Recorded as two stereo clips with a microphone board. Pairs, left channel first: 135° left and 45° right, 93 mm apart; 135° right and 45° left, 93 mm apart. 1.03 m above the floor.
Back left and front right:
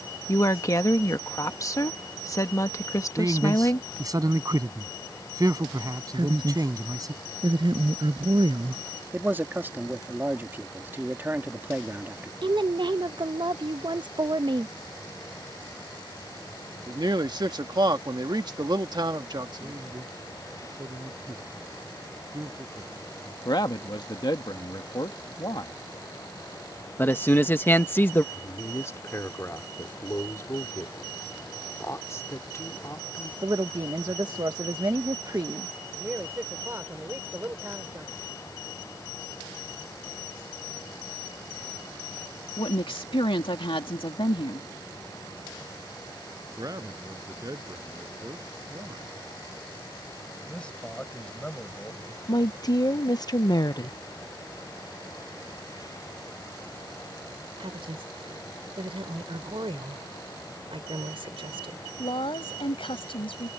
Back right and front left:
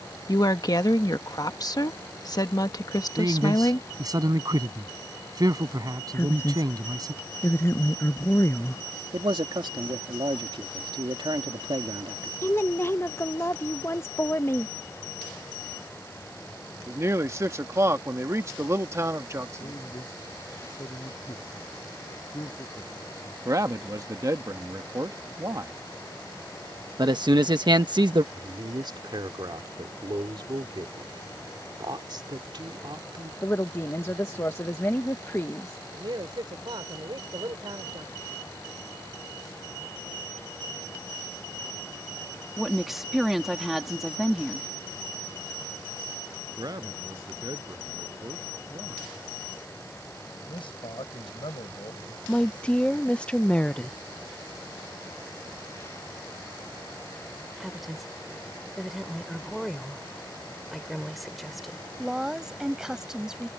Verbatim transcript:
"You are gathering your crops, sir?" said Monte Cristo, Saying smiling. This, he suddenly quitted me, fearful perhaps of any change in my situation. Evidently arboreal. It was a custom with the larger pupils to return to the playground after... In the name of the love you once bore me. It was nearly six o'clock when they reached the little town of Jackson. Rabbit was the dead brain report. Why? But as soon as his hand seized the meanest paragraph that blows will hit, thoughts that do often... The little demons are the source of as many reprieves. Nearly six o'clock when they reached the little town of Jackson. What an experience I've had since I've been here. Rabbit was the dead brain report. Why? This spot is memorable. My dear Mister Meredith. Habitus, evidently arboreal, like Grimly suggested. Laws and customs we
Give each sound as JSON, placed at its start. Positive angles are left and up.
{"t": 0.3, "sound": "a woman speaking", "azimuth_deg": -175}
{"t": 3.2, "sound": "a man speaking", "azimuth_deg": 0}
{"t": 6.1, "sound": "a woman speaking", "azimuth_deg": -75}
{"t": 9.1, "sound": "a man speaking", "azimuth_deg": 20}
{"t": 12.4, "sound": "a woman speaking", "azimuth_deg": -75}
{"t": 16.9, "sound": "a man speaking", "azimuth_deg": -10}
{"t": 19.6, "sound": "a man speaking", "azimuth_deg": -90}
{"t": 23.4, "sound": "a man speaking", "azimuth_deg": 95}
{"t": 27.0, "sound": "a man speaking", "azimuth_deg": 70}
{"t": 28.3, "sound": "a woman speaking", "azimuth_deg": 75}
{"t": 33.4, "sound": "a woman speaking", "azimuth_deg": -80}
{"t": 35.9, "sound": "a man speaking", "azimuth_deg": 15}
{"t": 42.6, "sound": "a woman speaking", "azimuth_deg": 130}
{"t": 46.6, "sound": "a man speaking", "azimuth_deg": 0}
{"t": 50.5, "sound": "a man speaking", "azimuth_deg": -150}
{"t": 52.3, "sound": "a woman speaking", "azimuth_deg": 150}
{"t": 57.6, "sound": "a woman speaking", "azimuth_deg": -45}
{"t": 62.0, "sound": "a woman speaking", "azimuth_deg": 130}